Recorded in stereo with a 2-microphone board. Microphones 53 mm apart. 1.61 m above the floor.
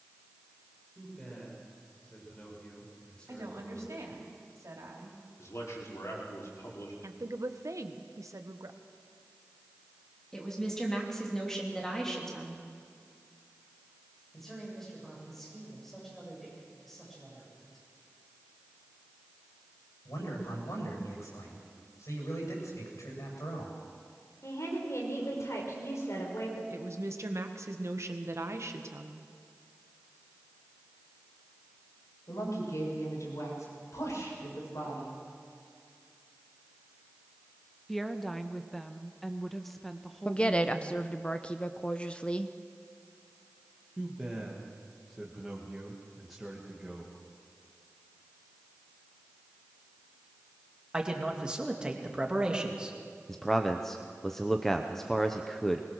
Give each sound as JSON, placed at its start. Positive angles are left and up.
{"t": 0.9, "sound": "a man speaking", "side_deg": 20, "distance_m": 6.5}
{"t": 3.3, "sound": "a woman speaking", "side_deg": -85, "distance_m": 3.5}
{"t": 5.4, "sound": "a man speaking", "side_deg": 70, "distance_m": 5.0}
{"t": 7.0, "sound": "a woman speaking", "side_deg": -75, "distance_m": 1.2}
{"t": 10.3, "sound": "a woman speaking", "side_deg": 10, "distance_m": 3.5}
{"t": 14.3, "sound": "a man speaking", "side_deg": 5, "distance_m": 7.5}
{"t": 20.1, "sound": "a man speaking", "side_deg": 75, "distance_m": 7.5}
{"t": 24.4, "sound": "a woman speaking", "side_deg": 70, "distance_m": 5.0}
{"t": 26.7, "sound": "a woman speaking", "side_deg": -65, "distance_m": 1.6}
{"t": 32.3, "sound": "a woman speaking", "side_deg": 90, "distance_m": 7.0}
{"t": 37.9, "sound": "a woman speaking", "side_deg": 0, "distance_m": 1.0}
{"t": 40.2, "sound": "a woman speaking", "side_deg": 20, "distance_m": 0.7}
{"t": 44.0, "sound": "a man speaking", "side_deg": -5, "distance_m": 2.0}
{"t": 50.9, "sound": "a man speaking", "side_deg": -15, "distance_m": 2.0}
{"t": 53.3, "sound": "a man speaking", "side_deg": 5, "distance_m": 0.8}